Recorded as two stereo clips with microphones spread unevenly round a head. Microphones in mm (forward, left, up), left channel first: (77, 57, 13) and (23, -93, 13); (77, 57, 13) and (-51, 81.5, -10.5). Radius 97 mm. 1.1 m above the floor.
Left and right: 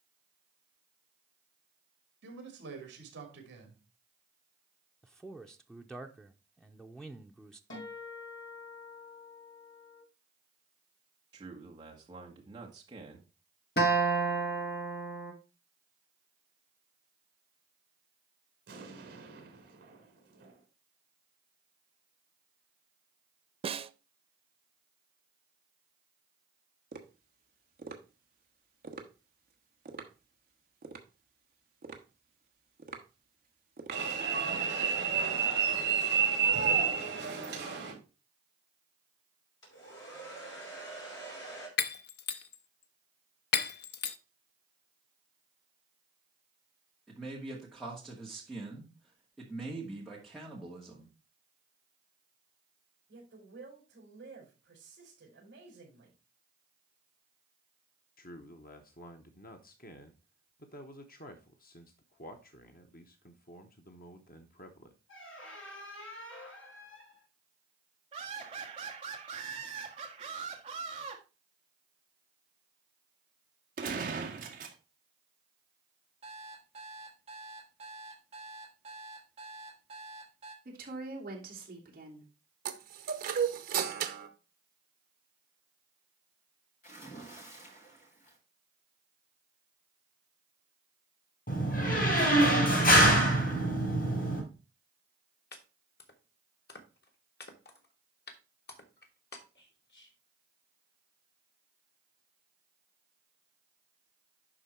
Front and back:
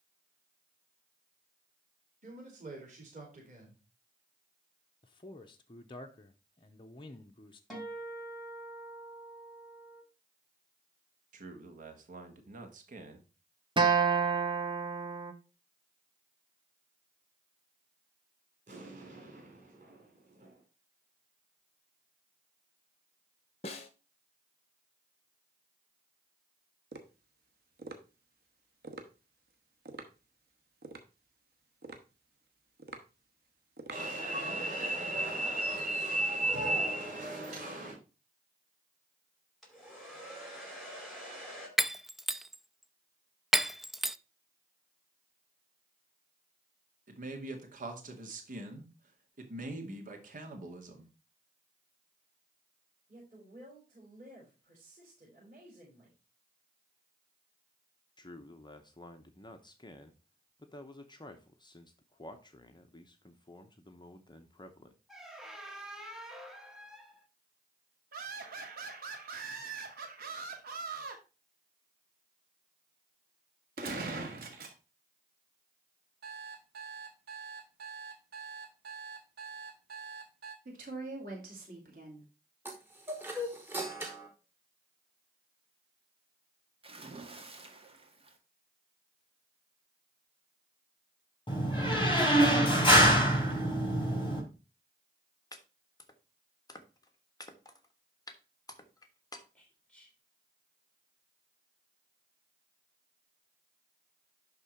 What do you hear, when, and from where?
2.2 s a man speaking: 140° right, 3 m
5.0 s a man speaking: 10° right, 0.6 m
7.7 s a guitar: 80° left, 5 m
11.3 s a man speaking: straight behind, 1.6 m
13.8 s a guitar: 115° left, 1.2 m
18.7 s an explosion: 140° right, 2 m
23.6 s a snare drum: 65° right, 0.6 m
26.9 s tapping: 160° right, 1.0 m
33.9 s an alarm: 140° right, 4.5 m
39.6 s a hair dryer: 80° left, 4.5 m
41.8 s breaking glass: 75° left, 0.5 m
47.1 s a man speaking: 160° left, 2 m
53.1 s a woman speaking: 145° right, 4.5 m
58.2 s a man speaking: 50° left, 0.9 m
65.1 s a squeak: 80° left, 1.8 m
68.1 s laughter: 175° right, 2 m
73.8 s a gunshot: 160° right, 1.5 m
76.2 s an alarm clock: 175° right, 1.3 m
80.7 s a woman speaking: 155° right, 2.5 m
82.7 s a chime: 120° right, 1.0 m
86.8 s a splash: 125° left, 1.9 m
91.5 s a door slam: 40° left, 4.5 m
95.5 s chopping: 55° left, 1.4 m
99.5 s whispering: 70° left, 3.5 m